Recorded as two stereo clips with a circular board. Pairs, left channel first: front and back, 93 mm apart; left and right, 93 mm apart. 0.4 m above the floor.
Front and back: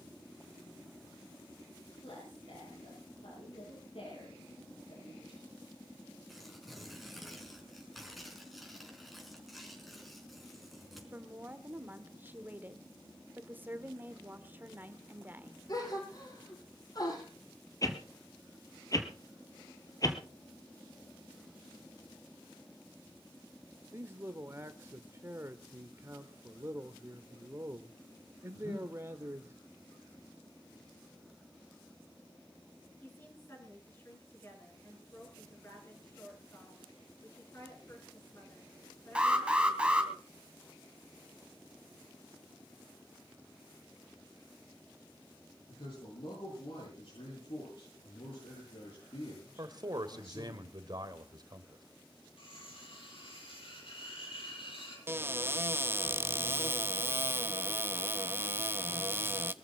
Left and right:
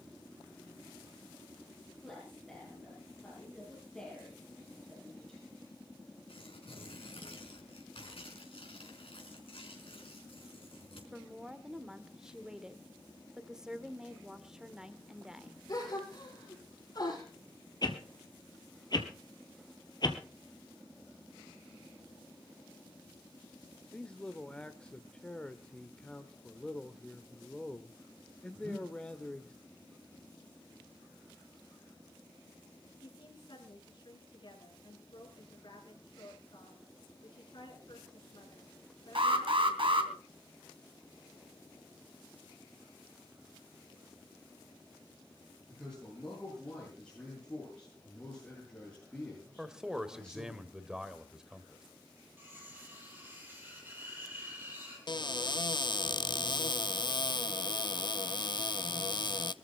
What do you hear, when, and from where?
2.0 s a woman speaking: 5° left, 8.5 m
6.3 s tearing paper: 90° left, 4.5 m
11.1 s a woman speaking: 160° right, 1.4 m
15.7 s a gasp: 45° left, 7.5 m
17.8 s a whoosh: 50° left, 1.9 m
23.9 s a man speaking: 160° left, 0.9 m
28.5 s breathing: 20° right, 8.5 m
33.0 s a woman speaking: 60° left, 5.5 m
39.1 s an alarm: 100° right, 2.5 m
45.7 s a man speaking: 10° left, 9 m
49.6 s a man speaking: 170° right, 1.7 m
52.4 s cutlery clinking: 20° right, 8.5 m
55.1 s a cupboard door: 120° left, 0.6 m